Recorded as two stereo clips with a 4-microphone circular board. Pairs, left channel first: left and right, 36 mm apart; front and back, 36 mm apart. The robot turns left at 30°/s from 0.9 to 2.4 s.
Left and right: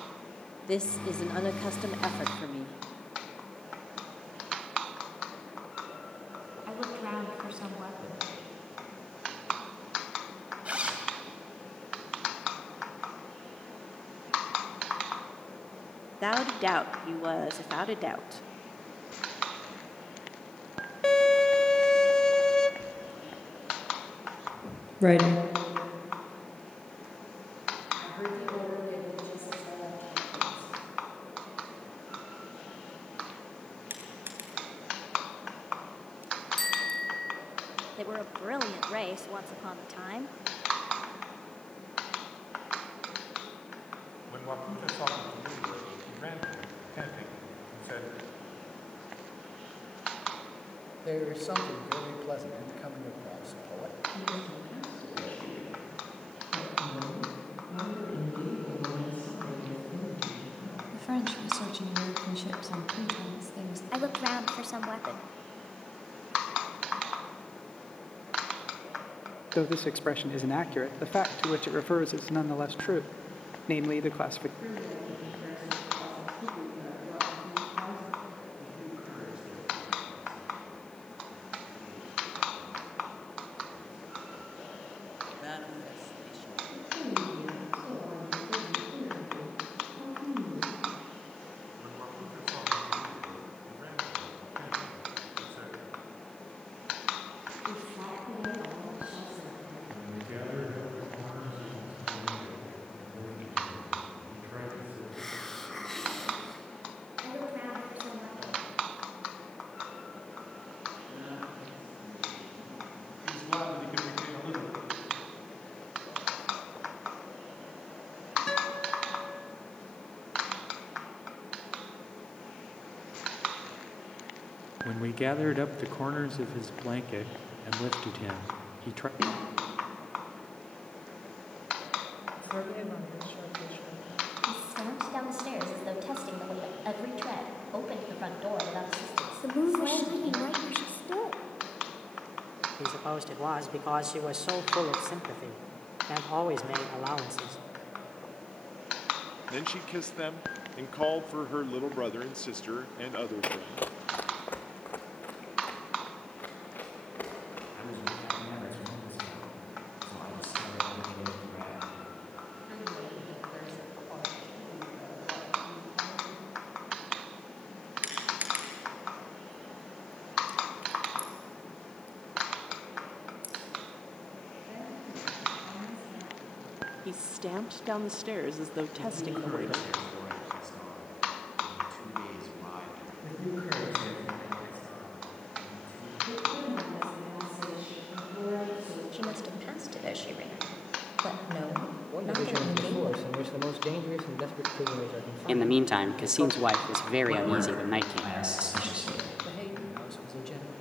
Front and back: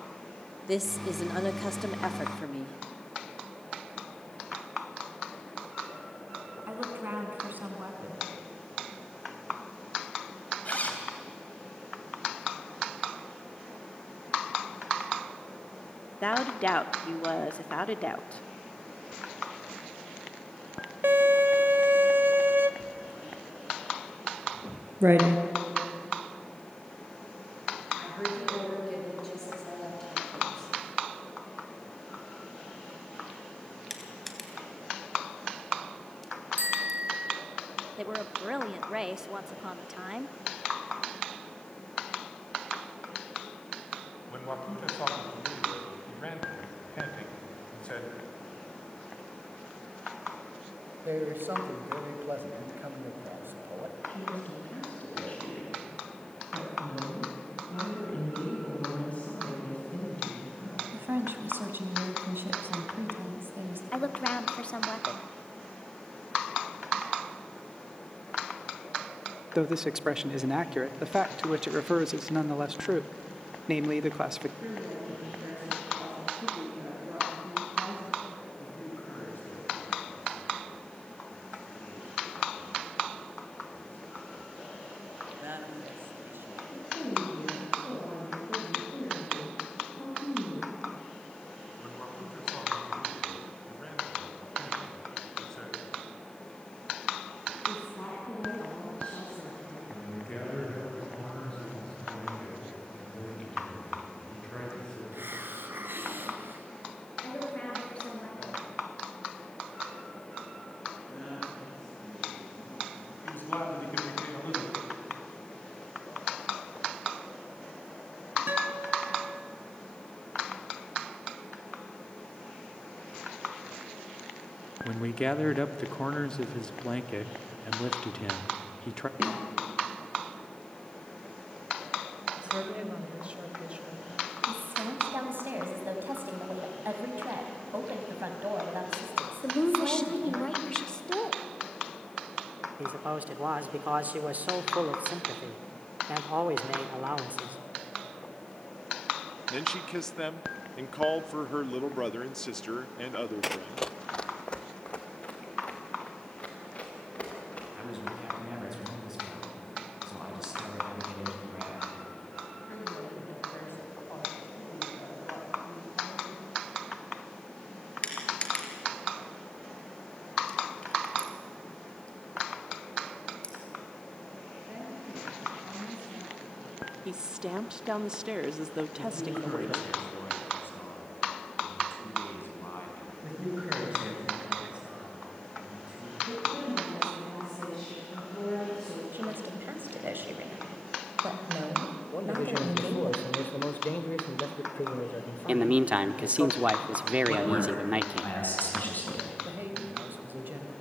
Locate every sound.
0.7 s a woman speaking: 100° left, 0.9 m; by 2.8 s 55° left, 0.9 m
6.7 s a woman speaking: 150° right, 4.5 m
10.7 s a zipper: 40° right, 3 m
16.2 s a woman speaking: 15° left, 0.8 m
21.0 s a violin: 160° left, 0.9 m
22.8 s writing: straight behind, 2 m
28.0 s a woman speaking: 80° left, 10 m
33.9 s crushing: 85° right, 3 m
36.6 s a bicycle bell: 165° left, 3 m
38.0 s a woman speaking: 135° right, 0.8 m
44.3 s a man speaking: 60° left, 3.5 m
51.0 s a man speaking: 175° left, 2.5 m
54.1 s a woman speaking: 50° left, 5.5 m
60.9 s a woman speaking: straight behind, 3 m
63.9 s a woman speaking: 20° right, 1.1 m
69.5 s a man speaking: 110° left, 0.9 m
74.6 s a woman speaking: 155° right, 6.5 m
78.6 s a man speaking: 30° right, 7 m
85.4 s a woman speaking: straight behind, 3 m
86.7 s a woman speaking: 55° right, 10 m
91.8 s a man speaking: 75° right, 5 m
97.7 s a woman speaking: 50° right, 5 m
99.9 s a man speaking: 65° right, 9.5 m
105.1 s a hiss: 170° left, 1.9 m
107.2 s a woman speaking: 55° right, 8 m
111.1 s a woman speaking: 70° right, 7 m
113.2 s a man speaking: 30° left, 5.5 m
118.5 s a guitar: 155° left, 3 m
124.8 s a man speaking: 45° left, 1.1 m
129.2 s a snare drum: 140° right, 7.5 m
132.4 s a woman speaking: 125° left, 3 m
134.5 s a woman speaking: 160° right, 3.5 m
139.4 s a woman speaking: 65° left, 1.8 m
142.8 s a man speaking: 160° right, 1.4 m
149.5 s a man speaking: 65° left, 0.7 m
153.4 s running footsteps: 100° left, 0.6 m; by 157.6 s 55° left, 5.5 m
157.7 s a man speaking: 105° left, 5.5 m
162.7 s a woman speaking: 5° left, 4 m
168.0 s crushing: 55° right, 3.5 m
174.6 s a woman speaking: 130° right, 9.5 m
177.1 s a woman speaking: 135° right, 0.8 m
179.0 s a man speaking: 10° left, 4.5 m
183.2 s a man speaking: 125° left, 9.5 m
186.2 s a woman speaking: 70° right, 8.5 m
189.1 s a woman speaking: 170° right, 3.5 m
192.1 s a man speaking: 25° right, 1.9 m
195.5 s a man speaking: 150° right, 0.9 m
197.3 s a man speaking: 35° right, 6 m
199.4 s a man speaking: 160° left, 3.5 m